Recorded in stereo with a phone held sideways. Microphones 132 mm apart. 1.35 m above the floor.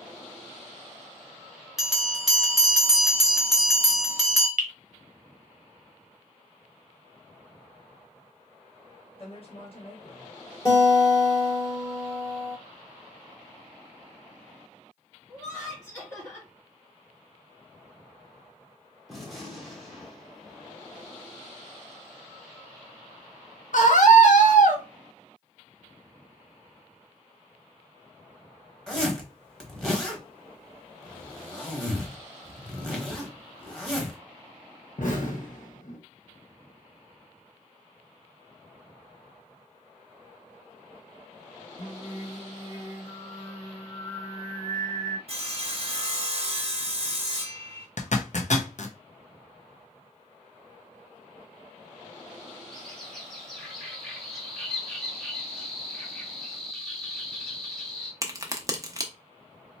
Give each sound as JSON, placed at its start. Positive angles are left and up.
{"t": 1.8, "sound": "a bell", "side_deg": -5, "distance_m": 1.1}
{"t": 4.6, "sound": "dripping", "side_deg": -80, "distance_m": 0.9}
{"t": 9.2, "sound": "a woman speaking", "side_deg": 40, "distance_m": 1.0}
{"t": 10.7, "sound": "a guitar", "side_deg": 25, "distance_m": 1.4}
{"t": 15.3, "sound": "laughter", "side_deg": 20, "distance_m": 1.5}
{"t": 19.1, "sound": "a gunshot", "side_deg": 0, "distance_m": 1.1}
{"t": 23.7, "sound": "a scream", "side_deg": 70, "distance_m": 1.0}
{"t": 28.9, "sound": "a zipper", "side_deg": 5, "distance_m": 1.0}
{"t": 35.0, "sound": "an explosion", "side_deg": 75, "distance_m": 1.3}
{"t": 41.8, "sound": "singing", "side_deg": 30, "distance_m": 1.4}
{"t": 45.3, "sound": "sawing", "side_deg": -45, "distance_m": 1.1}
{"t": 48.0, "sound": "a zipper", "side_deg": 60, "distance_m": 0.6}
{"t": 52.7, "sound": "a bird", "side_deg": 5, "distance_m": 0.9}
{"t": 58.2, "sound": "a crack", "side_deg": -25, "distance_m": 0.6}